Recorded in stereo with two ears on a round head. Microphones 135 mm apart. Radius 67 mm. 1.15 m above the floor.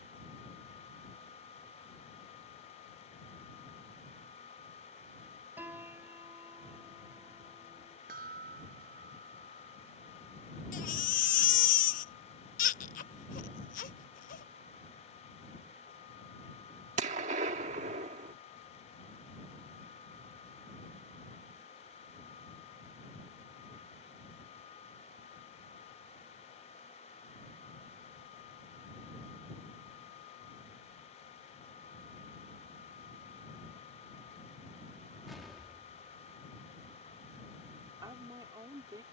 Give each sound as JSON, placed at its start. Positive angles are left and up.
{"t": 5.6, "sound": "a piano", "side_deg": -15}
{"t": 8.1, "sound": "a chime", "side_deg": -60}
{"t": 10.7, "sound": "a baby crying", "side_deg": 55}
{"t": 17.0, "sound": "a gunshot", "side_deg": -50}
{"t": 35.3, "sound": "an explosion", "side_deg": 0}
{"t": 38.0, "sound": "a woman speaking", "side_deg": -25}